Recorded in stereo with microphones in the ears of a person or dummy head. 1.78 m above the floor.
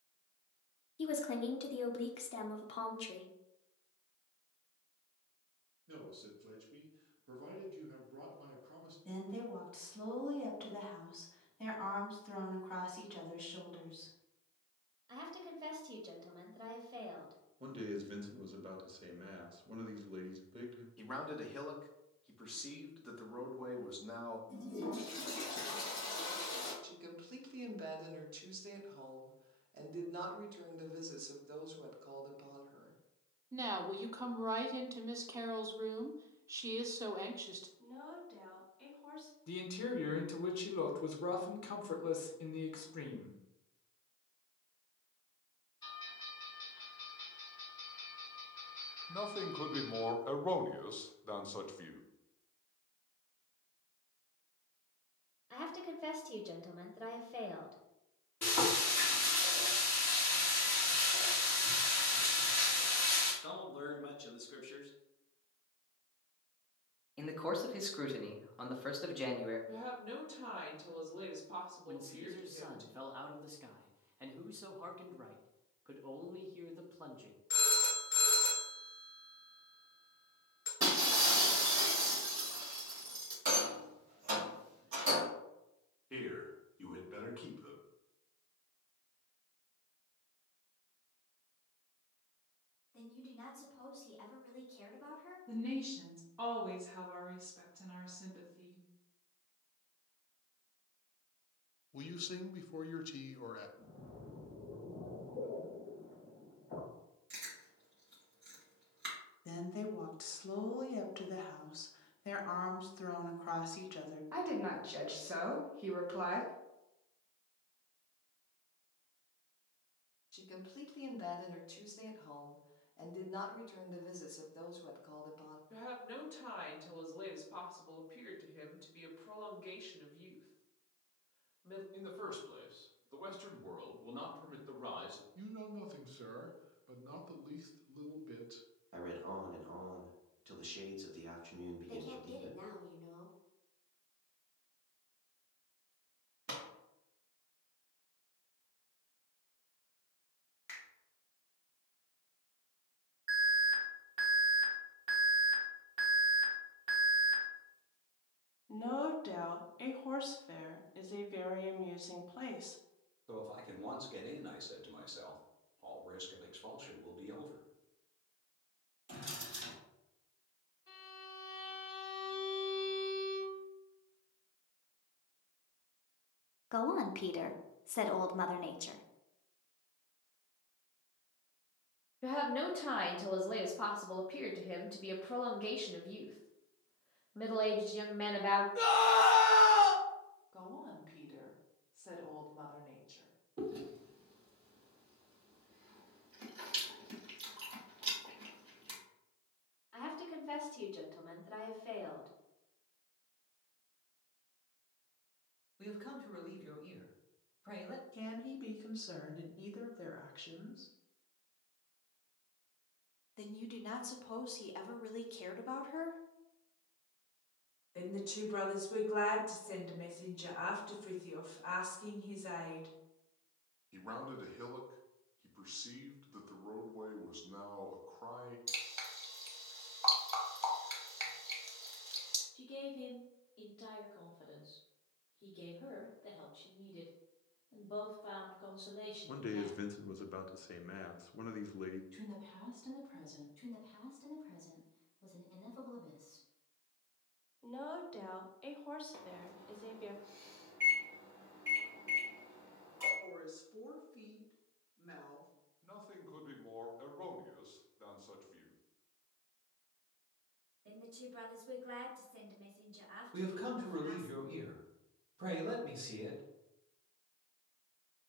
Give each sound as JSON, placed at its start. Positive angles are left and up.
{"t": 1.0, "sound": "a woman speaking", "side_deg": 40, "distance_m": 0.8}
{"t": 5.9, "sound": "a man speaking", "side_deg": -85, "distance_m": 1.0}
{"t": 9.1, "sound": "a woman speaking", "side_deg": 10, "distance_m": 2.5}
{"t": 15.1, "sound": "a woman speaking", "side_deg": -30, "distance_m": 1.1}
{"t": 17.6, "sound": "a man speaking", "side_deg": -35, "distance_m": 1.0}
{"t": 21.0, "sound": "a man speaking", "side_deg": 5, "distance_m": 1.1}
{"t": 24.5, "sound": "a toilet flushing", "side_deg": 40, "distance_m": 1.7}
{"t": 26.8, "sound": "a woman speaking", "side_deg": -60, "distance_m": 1.1}
{"t": 33.5, "sound": "a woman speaking", "side_deg": -20, "distance_m": 0.5}
{"t": 37.8, "sound": "a woman speaking", "side_deg": 5, "distance_m": 2.0}
{"t": 39.5, "sound": "a man speaking", "side_deg": 50, "distance_m": 0.8}
{"t": 45.8, "sound": "a bell", "side_deg": 30, "distance_m": 1.9}
{"t": 49.1, "sound": "a man speaking", "side_deg": 10, "distance_m": 0.6}
{"t": 55.5, "sound": "a woman speaking", "side_deg": -10, "distance_m": 0.6}
{"t": 58.4, "sound": "frying", "side_deg": 15, "distance_m": 1.9}
{"t": 63.4, "sound": "a man speaking", "side_deg": 70, "distance_m": 1.3}
{"t": 67.2, "sound": "a man speaking", "side_deg": 0, "distance_m": 0.8}
{"t": 69.7, "sound": "a woman speaking", "side_deg": -35, "distance_m": 1.2}
{"t": 71.9, "sound": "a man speaking", "side_deg": -10, "distance_m": 0.6}
{"t": 77.5, "sound": "a phone ringing", "side_deg": 50, "distance_m": 1.0}
{"t": 80.8, "sound": "breaking glass", "side_deg": -25, "distance_m": 1.3}
{"t": 83.5, "sound": "a rattle", "side_deg": -45, "distance_m": 0.5}
{"t": 86.1, "sound": "a man speaking", "side_deg": -5, "distance_m": 1.6}
{"t": 92.9, "sound": "a woman speaking", "side_deg": 20, "distance_m": 2.0}
{"t": 95.5, "sound": "a woman speaking", "side_deg": -10, "distance_m": 0.7}
{"t": 101.9, "sound": "a man speaking", "side_deg": 45, "distance_m": 0.6}
{"t": 103.8, "sound": "a splash", "side_deg": 40, "distance_m": 2.0}
{"t": 107.3, "sound": "chewing", "side_deg": -60, "distance_m": 1.1}
{"t": 109.5, "sound": "a woman speaking", "side_deg": 65, "distance_m": 1.0}
{"t": 114.3, "sound": "a woman speaking", "side_deg": -10, "distance_m": 1.0}
{"t": 120.3, "sound": "a woman speaking", "side_deg": 25, "distance_m": 1.0}
{"t": 125.7, "sound": "a woman speaking", "side_deg": 15, "distance_m": 1.6}
{"t": 131.9, "sound": "a man speaking", "side_deg": -20, "distance_m": 1.3}
{"t": 135.3, "sound": "a man speaking", "side_deg": -70, "distance_m": 0.8}
{"t": 138.9, "sound": "a man speaking", "side_deg": -45, "distance_m": 0.9}
{"t": 141.9, "sound": "a woman speaking", "side_deg": 60, "distance_m": 1.8}
{"t": 146.5, "sound": "a pop", "side_deg": -55, "distance_m": 1.2}
{"t": 150.7, "sound": "a finger snap", "side_deg": 15, "distance_m": 1.5}
{"t": 153.3, "sound": "an alarm", "side_deg": -35, "distance_m": 1.4}
{"t": 158.7, "sound": "a woman speaking", "side_deg": 25, "distance_m": 0.8}
{"t": 163.3, "sound": "a man speaking", "side_deg": -20, "distance_m": 0.8}
{"t": 169.1, "sound": "a drawer", "side_deg": -55, "distance_m": 1.9}
{"t": 170.9, "sound": "a violin", "side_deg": 25, "distance_m": 2.5}
{"t": 176.7, "sound": "a woman speaking", "side_deg": 50, "distance_m": 0.5}
{"t": 182.2, "sound": "a woman speaking", "side_deg": 10, "distance_m": 0.6}
{"t": 188.8, "sound": "a scream", "side_deg": 45, "distance_m": 2.0}
{"t": 190.5, "sound": "a woman speaking", "side_deg": 5, "distance_m": 0.6}
{"t": 193.6, "sound": "chewing", "side_deg": -35, "distance_m": 1.1}
{"t": 199.9, "sound": "a woman speaking", "side_deg": 10, "distance_m": 2.0}
{"t": 205.8, "sound": "a man speaking", "side_deg": 5, "distance_m": 2.0}
{"t": 208.1, "sound": "a woman speaking", "side_deg": 25, "distance_m": 0.9}
{"t": 213.4, "sound": "a woman speaking", "side_deg": 45, "distance_m": 0.5}
{"t": 217.9, "sound": "a woman speaking", "side_deg": 40, "distance_m": 1.9}
{"t": 223.9, "sound": "a man speaking", "side_deg": -15, "distance_m": 0.7}
{"t": 228.7, "sound": "dripping", "side_deg": -20, "distance_m": 1.0}
{"t": 232.5, "sound": "a woman speaking", "side_deg": 30, "distance_m": 0.7}
{"t": 239.3, "sound": "a man speaking", "side_deg": 60, "distance_m": 0.6}
{"t": 242.1, "sound": "a woman speaking", "side_deg": 0, "distance_m": 2.0}
{"t": 243.6, "sound": "a woman speaking", "side_deg": 45, "distance_m": 2.5}
{"t": 247.6, "sound": "a woman speaking", "side_deg": 5, "distance_m": 0.7}
{"t": 249.1, "sound": "a microwave", "side_deg": -10, "distance_m": 0.9}
{"t": 253.2, "sound": "a woman speaking", "side_deg": 25, "distance_m": 1.8}
{"t": 255.8, "sound": "a man speaking", "side_deg": 0, "distance_m": 0.7}
{"t": 260.9, "sound": "a woman speaking", "side_deg": -65, "distance_m": 1.6}
{"t": 263.3, "sound": "a man speaking", "side_deg": -30, "distance_m": 0.8}